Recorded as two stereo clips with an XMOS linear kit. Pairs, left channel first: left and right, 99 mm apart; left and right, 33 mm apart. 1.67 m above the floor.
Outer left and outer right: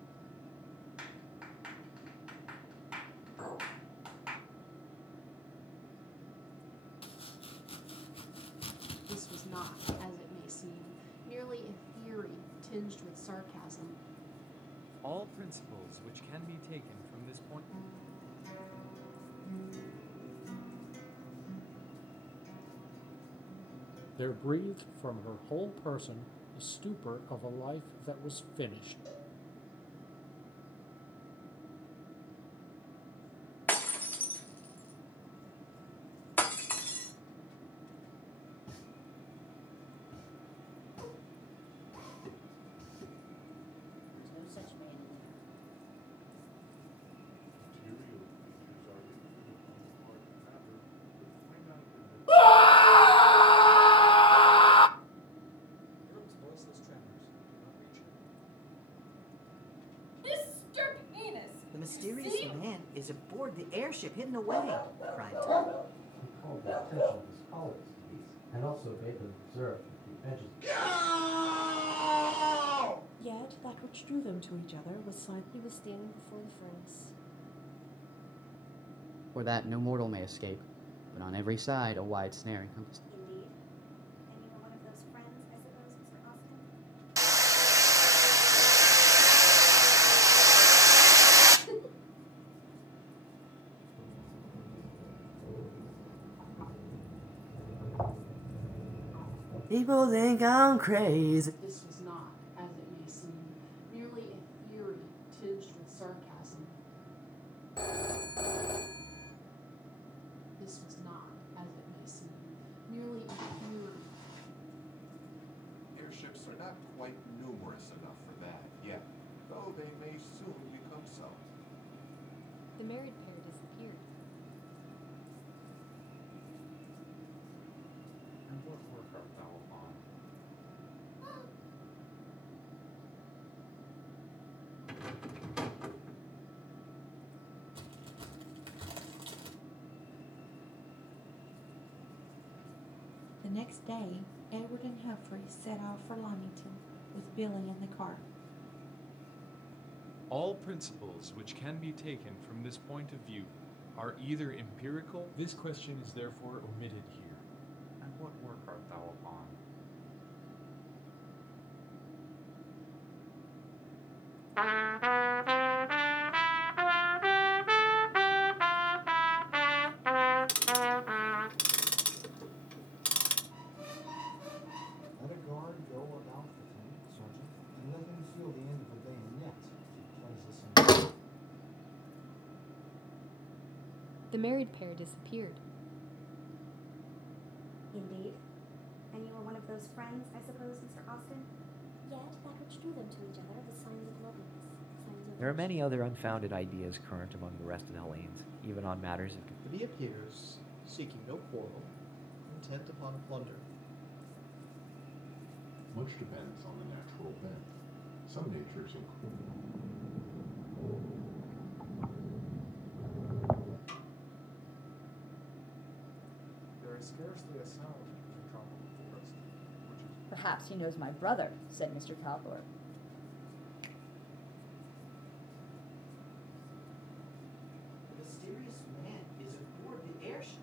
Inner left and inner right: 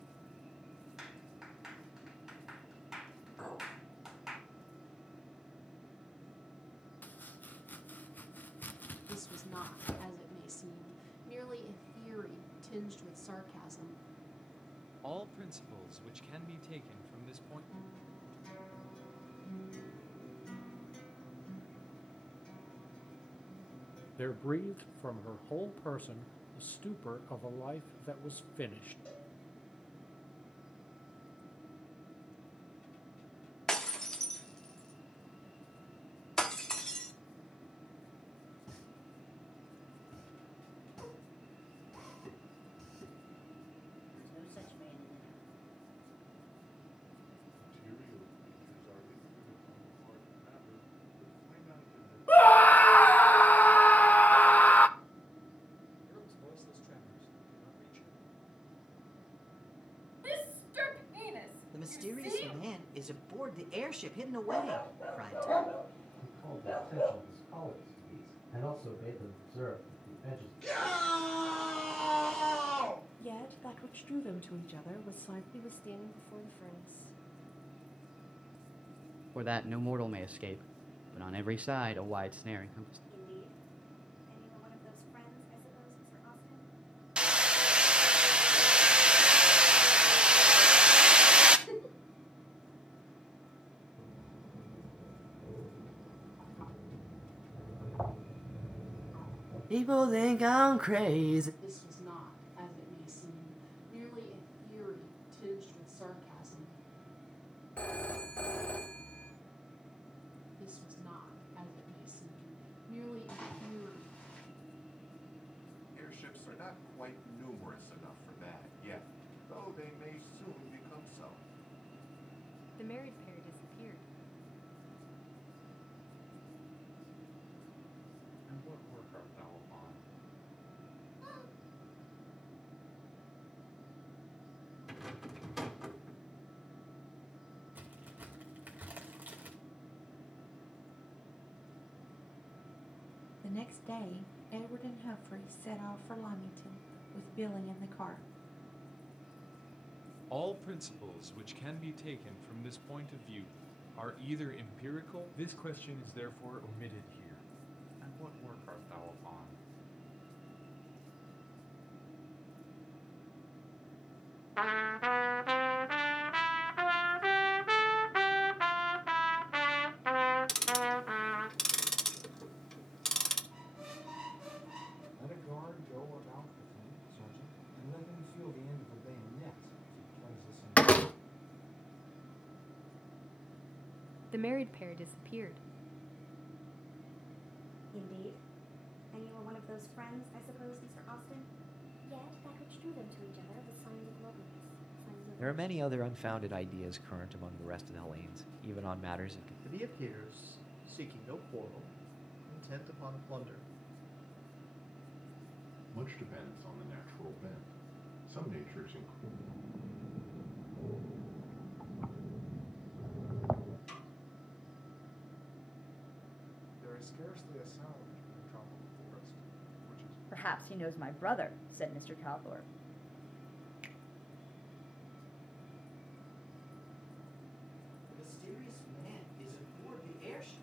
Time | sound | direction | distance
1.0 | a clap | 10° right (ahead or behind) | 4 m
3.4 | a clink | 40° left (ahead or behind) | 8 m
7.0 | chopping | 70° left (ahead or behind) | 0.8 m
9.1 | a woman speaking | 10° left (ahead or behind) | 1.8 m
15.0 | a man speaking | 20° right (ahead or behind) | 0.7 m
17.7 | a guitar | 30° left (ahead or behind) | 4.5 m
24.2 | a man speaking | 55° left (ahead or behind) | 0.8 m
29.1 | a cowbell | 40° left (ahead or behind) | 6 m
33.7 | breaking glass | 20° left (ahead or behind) | 1.3 m
38.7 | a pop | 15° left (ahead or behind) | 5 m
44.1 | a man speaking | 55° left (ahead or behind) | 3 m
47.6 | a man speaking | 30° left (ahead or behind) | 7 m
52.3 | a scream | 60° left (ahead or behind) | 0.7 m
56.1 | a man speaking | 35° left (ahead or behind) | 4.5 m
60.2 | a shout | 80° right | 3 m
61.7 | a man speaking | 20° right (ahead or behind) | 1.1 m
64.5 | a dog barking | 60° left (ahead or behind) | 2.5 m
66.2 | a man speaking | 10° left (ahead or behind) | 6 m
70.6 | a scream | 20° left (ahead or behind) | 7 m
73.2 | a woman speaking | 60° left (ahead or behind) | 1.5 m
75.5 | a woman speaking | 60° left (ahead or behind) | 1.3 m
79.3 | a man speaking | 40° right (ahead or behind) | 0.6 m
83.1 | a woman speaking | 40° left (ahead or behind) | 7 m
87.2 | hammering | 30° right (ahead or behind) | 0.7 m
91.7 | a giggle | 40° left (ahead or behind) | 2.5 m
94.0 | breathing | 30° left (ahead or behind) | 3.5 m
99.7 | singing | 25° right (ahead or behind) | 0.7 m
101.6 | a woman speaking | 5° right (ahead or behind) | 4 m
107.8 | a phone ringing | 50° left (ahead or behind) | 1.5 m
110.6 | a woman speaking | 40° right (ahead or behind) | 2.5 m
113.3 | a splash | 45° left (ahead or behind) | 7.5 m
116.0 | a man speaking | 75° left (ahead or behind) | 2.5 m
122.8 | a woman speaking | 55° left (ahead or behind) | 0.9 m
128.5 | a man speaking | 50° left (ahead or behind) | 4 m
131.2 | a squeak | 15° left (ahead or behind) | 3.5 m
134.9 | a rattle | 5° right (ahead or behind) | 1.5 m
137.8 | a crack | 60° right (ahead or behind) | 2.5 m
143.4 | a woman speaking | 80° left | 1.8 m
150.3 | a man speaking | 5° right (ahead or behind) | 0.9 m
155.4 | a man speaking | 70° left (ahead or behind) | 1.2 m
158.0 | a man speaking | 30° right (ahead or behind) | 1.4 m
164.6 | a trumpet | 10° right (ahead or behind) | 0.7 m
170.5 | ticking | 15° left (ahead or behind) | 0.8 m
173.5 | a squeak | 15° right (ahead or behind) | 3 m
175.2 | a man speaking | 50° left (ahead or behind) | 8 m
180.8 | a door slam | 45° left (ahead or behind) | 0.9 m
184.3 | a woman speaking | 55° right (ahead or behind) | 0.6 m
187.9 | a woman speaking | 10° right (ahead or behind) | 1.6 m
192.1 | a woman speaking | 50° right (ahead or behind) | 3 m
195.4 | a man speaking | 15° right (ahead or behind) | 0.5 m
199.6 | a man speaking | 85° right | 1.7 m
205.9 | a man speaking | 60° right (ahead or behind) | 2 m
209.2 | breathing | centre (ahead or behind) | 0.5 m
213.9 | a snare drum | 20° left (ahead or behind) | 6.5 m
216.8 | a man speaking | 35° left (ahead or behind) | 3.5 m
220.3 | a woman speaking | 50° left (ahead or behind) | 0.9 m
223.8 | a finger snap | 45° right (ahead or behind) | 0.9 m
228.1 | a man speaking | 15° left (ahead or behind) | 5 m